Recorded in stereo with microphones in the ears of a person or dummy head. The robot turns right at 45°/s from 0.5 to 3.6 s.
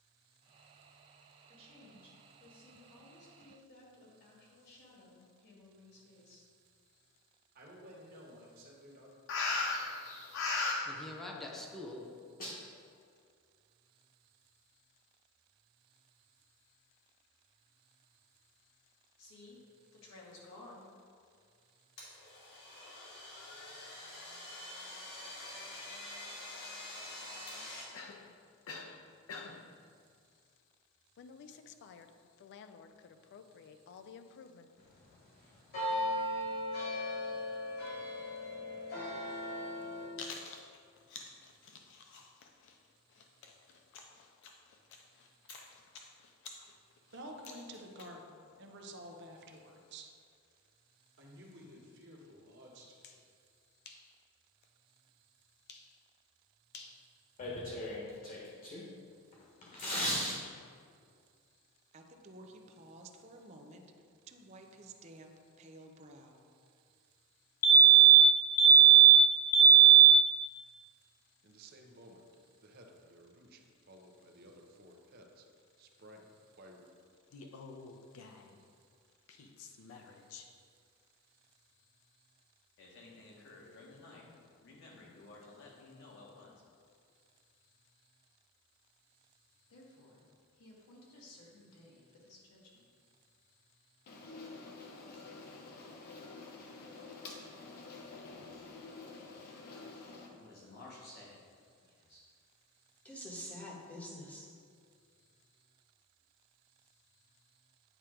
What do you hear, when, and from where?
1.5 s a woman speaking: 35° right, 2.5 m; by 6.5 s 60° left, 2.5 m
7.5 s a man speaking: 55° right (ahead or behind), 1.3 m
9.3 s a bird: 70° left (ahead or behind), 1.1 m
10.8 s a man speaking: 5° left (ahead or behind), 0.8 m
12.4 s a snare drum: 45° left (ahead or behind), 1.3 m
19.2 s a woman speaking: 75° left (ahead or behind), 1.8 m
22.0 s a blender: 80° left, 2 m
27.9 s a cough: 75° left (ahead or behind), 1.0 m
31.2 s a woman speaking: 65° left (ahead or behind), 0.5 m
34.8 s a bell: 50° left (ahead or behind), 1.7 m
40.2 s chewing: 65° left (ahead or behind), 0.8 m
47.1 s a woman speaking: 60° right (ahead or behind), 0.9 m
51.2 s a man speaking: 65° right (ahead or behind), 1.5 m
53.0 s a finger snap: 50° left (ahead or behind), 0.6 m
57.4 s tearing paper: 40° left (ahead or behind), 1.4 m
61.9 s a woman speaking: 35° right (ahead or behind), 0.7 m
67.6 s a fire alarm: 40° left (ahead or behind), 1.3 m
71.4 s a man speaking: 50° right (ahead or behind), 0.8 m
77.3 s a man speaking: 75° left (ahead or behind), 0.8 m
82.8 s a man speaking: 60° left (ahead or behind), 1.4 m
89.7 s a woman speaking: 90° left, 1.7 m
94.1 s dishes clattering: 55° left (ahead or behind), 1.0 m
100.4 s a man speaking: 50° left (ahead or behind), 2 m
103.0 s a woman speaking: 10° left (ahead or behind), 1.3 m